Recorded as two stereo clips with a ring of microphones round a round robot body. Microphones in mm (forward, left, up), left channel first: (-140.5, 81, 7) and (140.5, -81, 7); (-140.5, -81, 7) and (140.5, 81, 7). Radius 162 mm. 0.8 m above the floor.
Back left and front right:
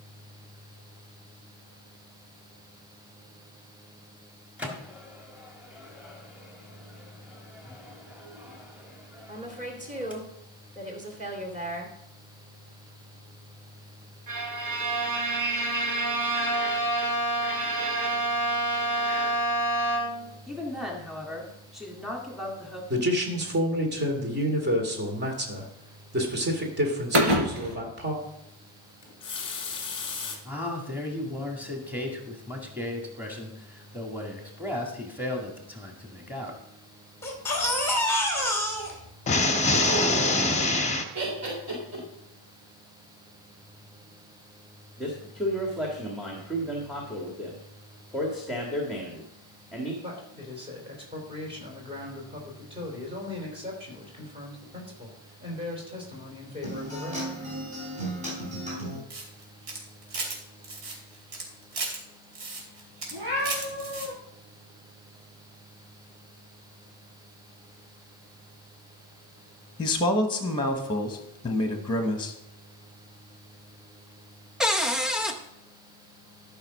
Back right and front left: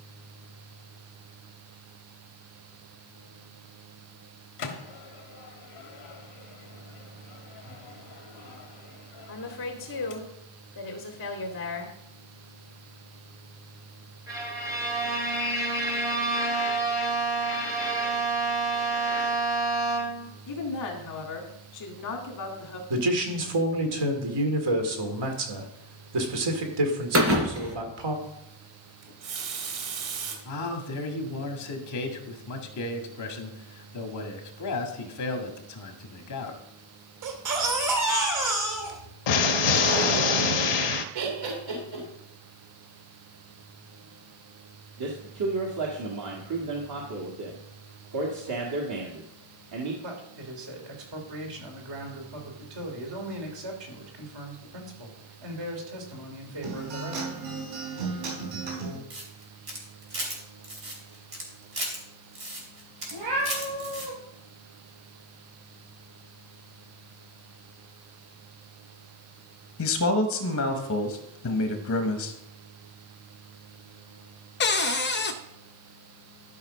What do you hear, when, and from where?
4.6 s a microwave: 115° right, 1.5 m
9.3 s a woman speaking: 100° right, 2.5 m
14.3 s a violin: 50° right, 4.5 m
20.5 s a woman speaking: 120° right, 2 m
22.9 s a man speaking: 30° left, 2 m
27.1 s a thud: 20° right, 3 m
29.0 s a running tap: 75° left, 2.5 m
30.4 s a man speaking: 115° right, 1.9 m
37.2 s a baby crying: 65° left, 2 m
39.3 s an explosion: 140° right, 0.8 m
41.1 s laughter: 15° left, 3.5 m
45.0 s a man speaking: 60° left, 1.6 m
50.0 s a man speaking: 45° left, 3 m
56.6 s a guitar: 40° left, 3.5 m
59.1 s a camera shutter: 25° right, 3 m
63.1 s a cat meowing: 25° left, 5 m
69.8 s a man speaking: 140° right, 1.1 m
74.6 s a cupboard door: 115° right, 0.7 m